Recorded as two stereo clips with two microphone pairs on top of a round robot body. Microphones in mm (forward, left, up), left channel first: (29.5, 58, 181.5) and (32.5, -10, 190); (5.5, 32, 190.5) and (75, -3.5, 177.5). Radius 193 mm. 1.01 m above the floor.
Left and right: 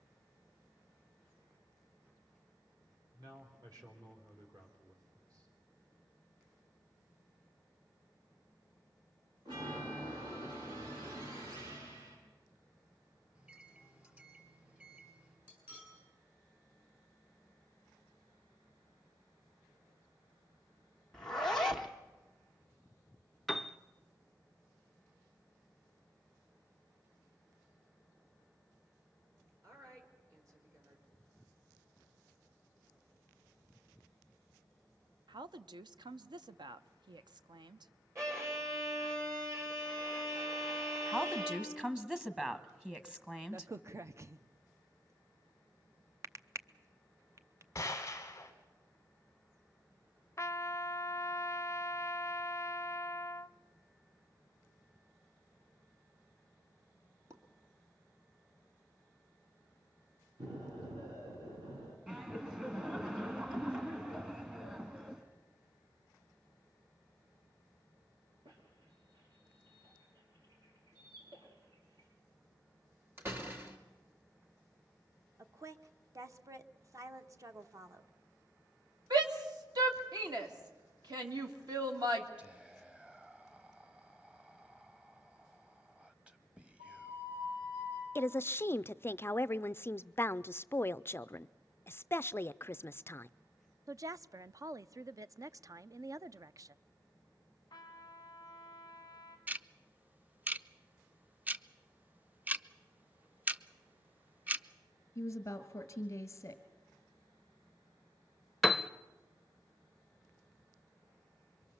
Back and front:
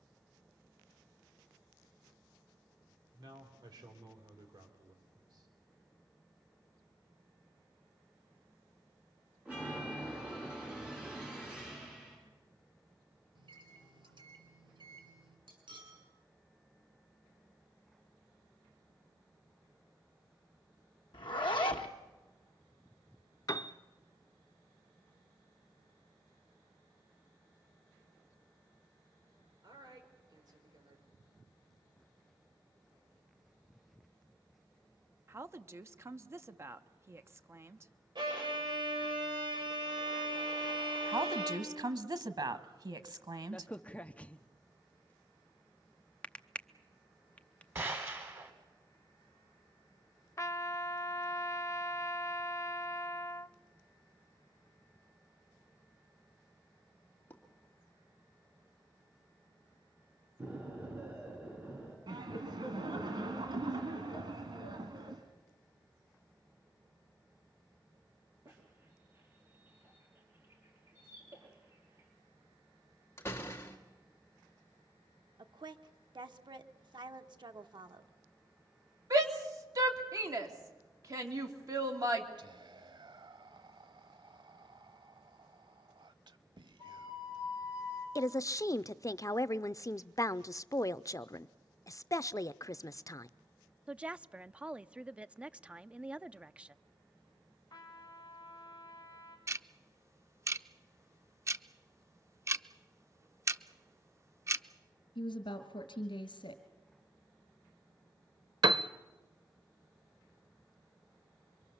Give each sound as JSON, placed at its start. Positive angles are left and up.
{"t": 3.1, "sound": "a man speaking", "azimuth_deg": -55, "distance_m": 3.5}
{"t": 9.4, "sound": "a chime", "azimuth_deg": -100, "distance_m": 9.5}
{"t": 13.3, "sound": "a microwave", "azimuth_deg": -20, "distance_m": 3.5}
{"t": 15.5, "sound": "cutlery clinking", "azimuth_deg": -30, "distance_m": 6.5}
{"t": 21.1, "sound": "a zipper", "azimuth_deg": 180, "distance_m": 0.5}
{"t": 23.5, "sound": "a piano", "azimuth_deg": 170, "distance_m": 0.9}
{"t": 29.6, "sound": "a woman speaking", "azimuth_deg": -50, "distance_m": 4.5}
{"t": 35.3, "sound": "a woman speaking", "azimuth_deg": -80, "distance_m": 0.8}
{"t": 38.1, "sound": "a violin", "azimuth_deg": -45, "distance_m": 6.5}
{"t": 41.1, "sound": "a woman speaking", "azimuth_deg": -10, "distance_m": 1.3}
{"t": 43.5, "sound": "a crack", "azimuth_deg": -130, "distance_m": 0.9}
{"t": 47.8, "sound": "a gunshot", "azimuth_deg": 35, "distance_m": 0.8}
{"t": 50.4, "sound": "a trumpet", "azimuth_deg": 105, "distance_m": 0.7}
{"t": 57.3, "sound": "a pop", "azimuth_deg": -140, "distance_m": 2.0}
{"t": 60.4, "sound": "an explosion", "azimuth_deg": -90, "distance_m": 3.0}
{"t": 62.1, "sound": "laughter", "azimuth_deg": -15, "distance_m": 2.0}
{"t": 68.5, "sound": "a squeak", "azimuth_deg": -80, "distance_m": 4.0}
{"t": 73.2, "sound": "a door slam", "azimuth_deg": -145, "distance_m": 1.6}
{"t": 75.4, "sound": "a woman speaking", "azimuth_deg": -45, "distance_m": 1.2}
{"t": 79.1, "sound": "a shout", "azimuth_deg": -65, "distance_m": 2.5}
{"t": 82.4, "sound": "whispering", "azimuth_deg": -10, "distance_m": 1.2}
{"t": 86.8, "sound": "a flute", "azimuth_deg": -90, "distance_m": 5.5}
{"t": 88.2, "sound": "a woman speaking", "azimuth_deg": 110, "distance_m": 0.5}
{"t": 93.9, "sound": "a woman speaking", "azimuth_deg": -80, "distance_m": 0.6}
{"t": 97.7, "sound": "a trumpet", "azimuth_deg": 130, "distance_m": 1.0}
{"t": 99.5, "sound": "ticking", "azimuth_deg": -20, "distance_m": 0.7}
{"t": 105.2, "sound": "a woman speaking", "azimuth_deg": 140, "distance_m": 1.5}
{"t": 108.6, "sound": "a piano", "azimuth_deg": 0, "distance_m": 0.7}